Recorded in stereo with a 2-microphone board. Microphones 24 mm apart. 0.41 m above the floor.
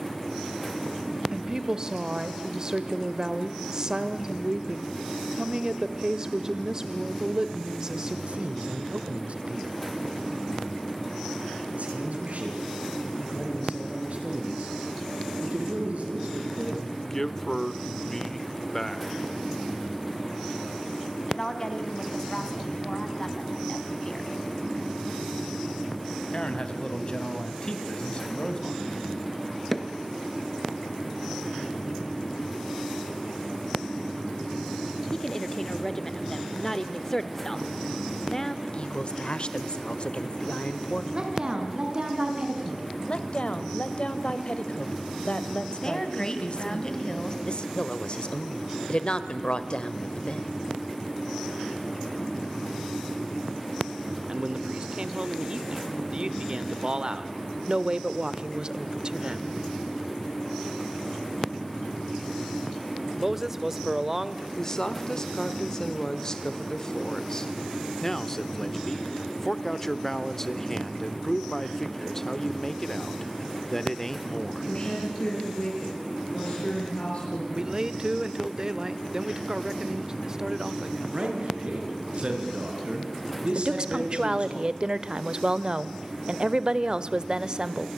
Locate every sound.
1.3 s a woman speaking: 20° right (ahead or behind), 1.2 m
8.3 s a man speaking: 55° right (ahead or behind), 1.6 m
11.7 s a man speaking: 60° right (ahead or behind), 7 m
17.1 s a man speaking: 20° left (ahead or behind), 0.9 m
21.3 s a woman speaking: 25° left (ahead or behind), 3 m
26.3 s a man speaking: 40° left (ahead or behind), 3 m
29.7 s hammering: centre (ahead or behind), 1.9 m
35.1 s a woman speaking: 20° left (ahead or behind), 0.9 m
38.6 s a woman speaking: 45° left (ahead or behind), 1.6 m
41.1 s a woman speaking: 30° right (ahead or behind), 5.5 m
43.1 s a woman speaking: 45° left (ahead or behind), 2 m
45.8 s a woman speaking: 25° left (ahead or behind), 3 m
47.5 s a woman speaking: 45° left (ahead or behind), 1.6 m
54.3 s a man speaking: 30° right (ahead or behind), 1.2 m
57.7 s a woman speaking: 30° right (ahead or behind), 0.9 m
63.2 s a man speaking: 15° right (ahead or behind), 1.2 m
64.6 s a woman speaking: 30° left (ahead or behind), 1.5 m
68.0 s a man speaking: 20° left (ahead or behind), 0.9 m
74.7 s a woman speaking: 40° left (ahead or behind), 7.5 m
77.5 s a man speaking: 20° right (ahead or behind), 1.0 m
81.1 s a man speaking: 50° right (ahead or behind), 6.5 m
83.5 s a woman speaking: 30° right (ahead or behind), 1.1 m